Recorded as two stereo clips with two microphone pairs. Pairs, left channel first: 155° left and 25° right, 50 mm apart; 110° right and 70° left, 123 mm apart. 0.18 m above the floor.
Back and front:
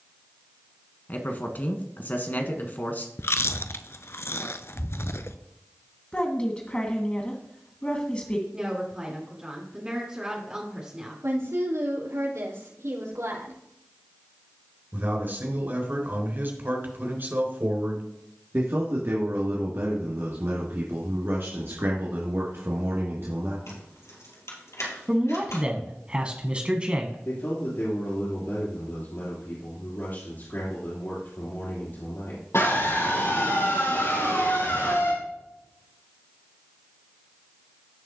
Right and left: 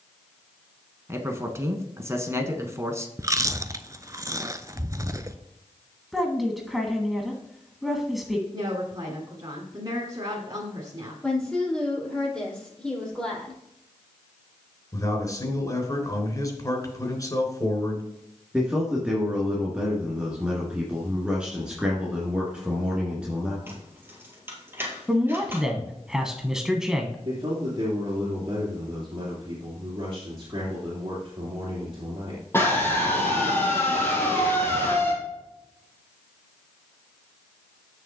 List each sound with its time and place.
1.1 s a man speaking: 125° left, 1.4 m
3.2 s chewing: 130° left, 0.5 m
6.1 s a woman speaking: 155° left, 1.5 m
8.5 s a woman speaking: 35° left, 2 m
11.2 s a woman speaking: 30° right, 5 m
14.9 s a man speaking: 60° right, 2.5 m
18.5 s a man speaking: 10° right, 2 m
23.7 s keys jangling: 140° left, 3 m
25.1 s a man speaking: 10° right, 1.1 m
27.2 s a man speaking: 115° left, 3.5 m
32.5 s a scream: straight behind, 5 m